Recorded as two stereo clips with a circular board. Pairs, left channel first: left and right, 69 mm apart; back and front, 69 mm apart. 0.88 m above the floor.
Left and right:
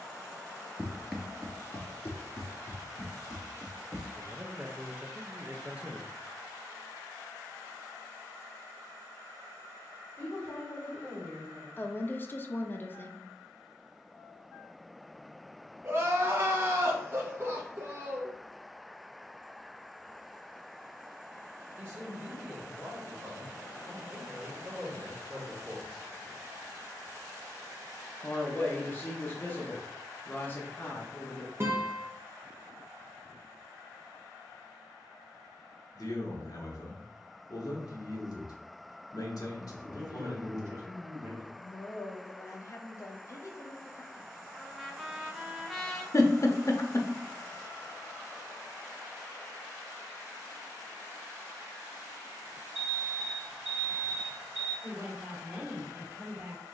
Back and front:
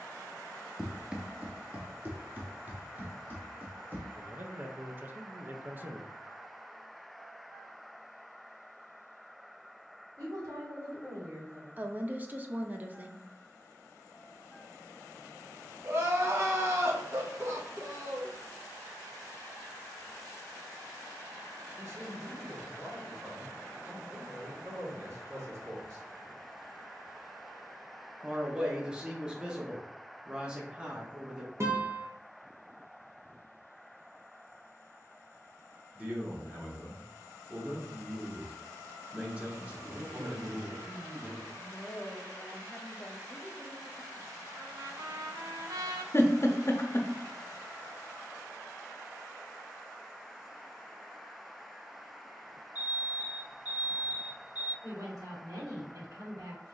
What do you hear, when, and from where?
0.8 s running footsteps: 75° right, 0.8 m; by 4.0 s 60° left, 2.5 m
4.1 s a man speaking: 30° right, 0.5 m
10.2 s a woman speaking: 35° left, 2.5 m
11.8 s a woman speaking: 50° left, 0.5 m
15.8 s crying: 45° right, 0.9 m
21.8 s a man speaking: 40° right, 1.9 m
28.2 s a man speaking: 65° left, 0.8 m
31.6 s a guitar: 40° right, 0.9 m
36.0 s a man speaking: 70° left, 1.5 m
39.7 s a man speaking: 55° right, 1.5 m
41.6 s a woman speaking: 120° left, 0.9 m
44.5 s a trumpet: straight ahead, 0.8 m
46.1 s a giggle: 130° left, 0.6 m
52.8 s an alarm: 45° right, 1.8 m
54.8 s a woman speaking: 25° right, 1.8 m